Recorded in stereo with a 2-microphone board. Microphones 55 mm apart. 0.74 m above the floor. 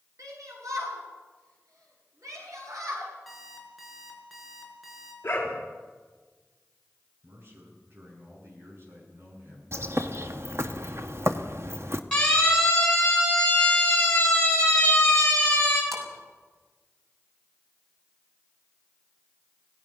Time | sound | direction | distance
0.2 | a shout | 80° right | 9.5 m
3.3 | an alarm clock | centre (ahead or behind) | 4.5 m
5.2 | a dog barking | 35° left (ahead or behind) | 5.5 m
7.2 | a man speaking | 50° right (ahead or behind) | 7.5 m
9.7 | a bird | 55° right (ahead or behind) | 1.0 m
12.1 | a siren | 15° left (ahead or behind) | 9.5 m
15.9 | a splash | 75° right (ahead or behind) | 4.5 m